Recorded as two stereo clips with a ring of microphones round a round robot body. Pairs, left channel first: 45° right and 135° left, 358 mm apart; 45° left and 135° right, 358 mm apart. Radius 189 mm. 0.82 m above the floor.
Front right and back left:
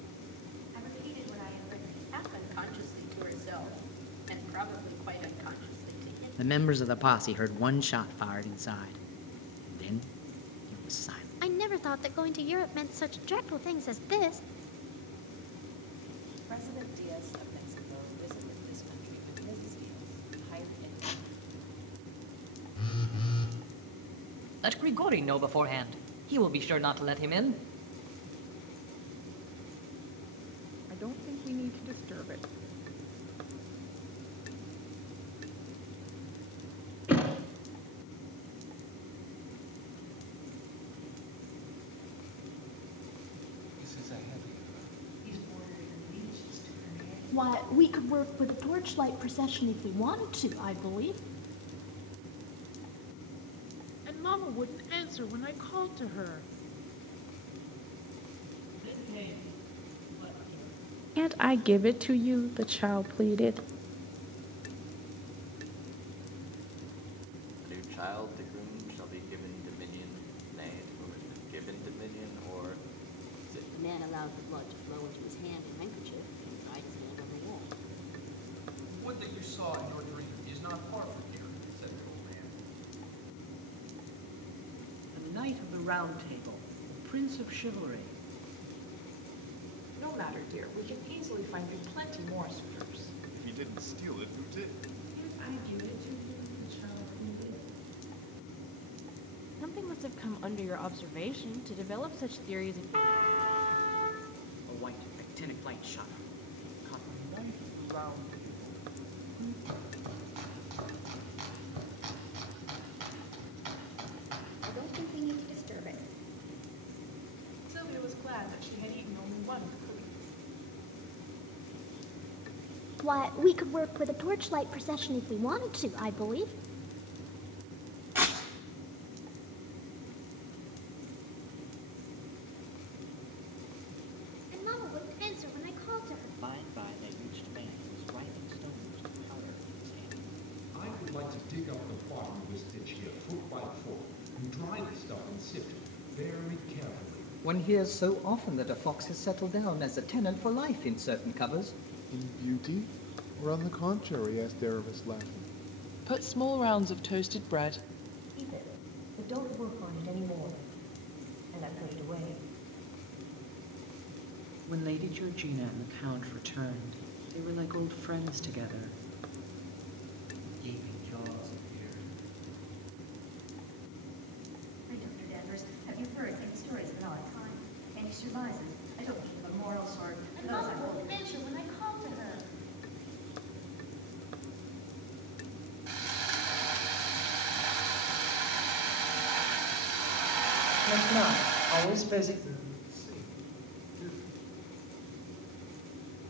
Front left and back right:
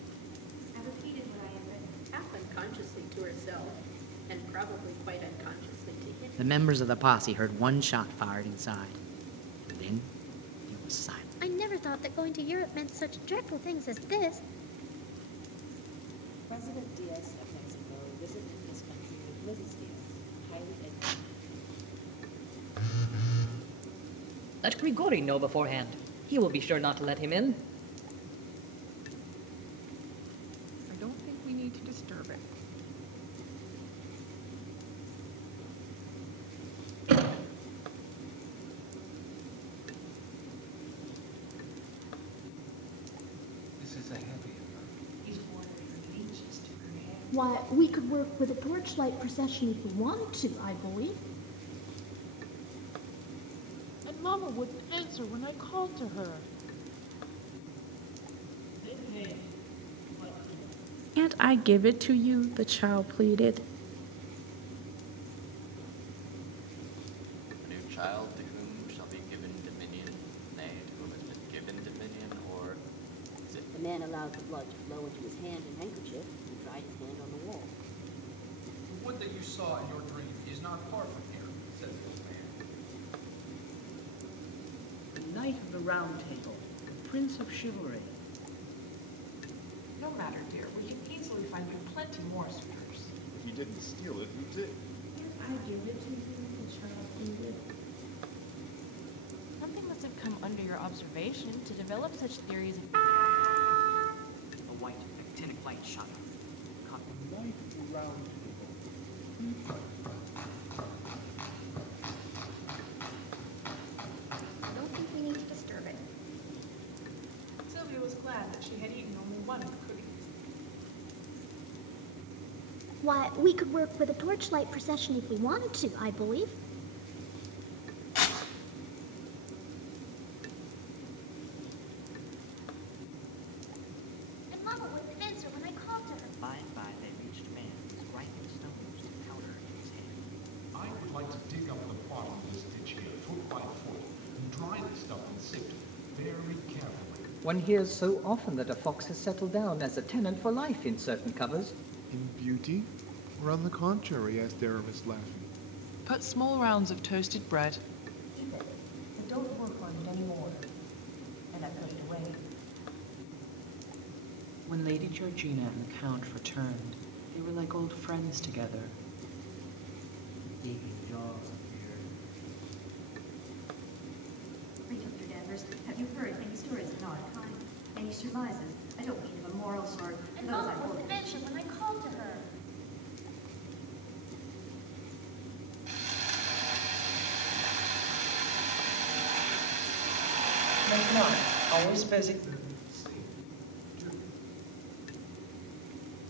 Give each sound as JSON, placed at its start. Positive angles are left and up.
{"t": 0.7, "sound": "a woman speaking", "azimuth_deg": 155, "distance_m": 8.5}
{"t": 2.1, "sound": "a woman speaking", "azimuth_deg": 165, "distance_m": 3.5}
{"t": 6.4, "sound": "a man speaking", "azimuth_deg": -95, "distance_m": 0.7}
{"t": 11.4, "sound": "a woman speaking", "azimuth_deg": -10, "distance_m": 0.5}
{"t": 16.5, "sound": "a woman speaking", "azimuth_deg": 115, "distance_m": 2.5}
{"t": 21.0, "sound": "tearing paper", "azimuth_deg": -120, "distance_m": 1.0}
{"t": 22.8, "sound": "a phone buzzing", "azimuth_deg": 30, "distance_m": 3.0}
{"t": 24.6, "sound": "a man speaking", "azimuth_deg": 160, "distance_m": 1.1}
{"t": 30.9, "sound": "a woman speaking", "azimuth_deg": -140, "distance_m": 1.0}
{"t": 37.1, "sound": "a thud", "azimuth_deg": -140, "distance_m": 3.0}
{"t": 43.8, "sound": "a man speaking", "azimuth_deg": 135, "distance_m": 5.0}
{"t": 45.2, "sound": "a woman speaking", "azimuth_deg": -140, "distance_m": 7.5}
{"t": 47.3, "sound": "a woman speaking", "azimuth_deg": -15, "distance_m": 1.0}
{"t": 54.1, "sound": "a woman speaking", "azimuth_deg": -20, "distance_m": 0.8}
{"t": 58.8, "sound": "a man speaking", "azimuth_deg": 85, "distance_m": 7.0}
{"t": 61.2, "sound": "a woman speaking", "azimuth_deg": -140, "distance_m": 0.6}
{"t": 67.6, "sound": "a man speaking", "azimuth_deg": -140, "distance_m": 2.5}
{"t": 73.7, "sound": "a woman speaking", "azimuth_deg": -35, "distance_m": 1.2}
{"t": 78.9, "sound": "a man speaking", "azimuth_deg": 180, "distance_m": 5.0}
{"t": 85.2, "sound": "a man speaking", "azimuth_deg": 95, "distance_m": 2.0}
{"t": 90.0, "sound": "a woman speaking", "azimuth_deg": 80, "distance_m": 2.5}
{"t": 93.3, "sound": "a man speaking", "azimuth_deg": 120, "distance_m": 1.7}
{"t": 95.2, "sound": "a woman speaking", "azimuth_deg": 150, "distance_m": 9.5}
{"t": 99.6, "sound": "a woman speaking", "azimuth_deg": 40, "distance_m": 0.9}
{"t": 102.9, "sound": "a trumpet", "azimuth_deg": -150, "distance_m": 2.5}
{"t": 104.7, "sound": "a man speaking", "azimuth_deg": 10, "distance_m": 1.7}
{"t": 107.1, "sound": "a man speaking", "azimuth_deg": 115, "distance_m": 1.5}
{"t": 109.7, "sound": "chopping", "azimuth_deg": 130, "distance_m": 3.5}
{"t": 114.7, "sound": "a woman speaking", "azimuth_deg": -155, "distance_m": 2.5}
{"t": 117.7, "sound": "a woman speaking", "azimuth_deg": -175, "distance_m": 4.0}
{"t": 123.0, "sound": "a woman speaking", "azimuth_deg": -140, "distance_m": 0.7}
{"t": 128.2, "sound": "tearing paper", "azimuth_deg": 50, "distance_m": 3.0}
{"t": 134.5, "sound": "a woman speaking", "azimuth_deg": 70, "distance_m": 3.0}
{"t": 136.4, "sound": "a man speaking", "azimuth_deg": 65, "distance_m": 1.9}
{"t": 140.7, "sound": "a man speaking", "azimuth_deg": -120, "distance_m": 4.0}
{"t": 147.4, "sound": "a man speaking", "azimuth_deg": -35, "distance_m": 1.0}
{"t": 152.1, "sound": "a man speaking", "azimuth_deg": -120, "distance_m": 0.9}
{"t": 156.1, "sound": "a woman speaking", "azimuth_deg": 25, "distance_m": 0.6}
{"t": 158.4, "sound": "a woman speaking", "azimuth_deg": 65, "distance_m": 4.5}
{"t": 164.7, "sound": "a woman speaking", "azimuth_deg": -175, "distance_m": 1.8}
{"t": 170.4, "sound": "a man speaking", "azimuth_deg": 125, "distance_m": 6.0}
{"t": 174.9, "sound": "a woman speaking", "azimuth_deg": 135, "distance_m": 8.0}
{"t": 180.4, "sound": "a woman speaking", "azimuth_deg": -140, "distance_m": 5.5}
{"t": 185.9, "sound": "sawing", "azimuth_deg": 155, "distance_m": 1.6}
{"t": 190.9, "sound": "a woman speaking", "azimuth_deg": -145, "distance_m": 4.0}
{"t": 192.4, "sound": "a man speaking", "azimuth_deg": -140, "distance_m": 9.0}